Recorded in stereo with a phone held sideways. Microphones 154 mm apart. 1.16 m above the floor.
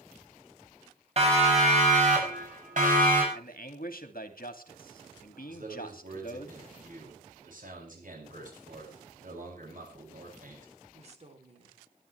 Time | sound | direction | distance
1.2 | a siren | 45° right (ahead or behind) | 7.5 m
3.3 | a man speaking | 65° left (ahead or behind) | 2.5 m
5.5 | a man speaking | 65° right (ahead or behind) | 7.5 m
10.9 | a woman speaking | 45° right (ahead or behind) | 3.5 m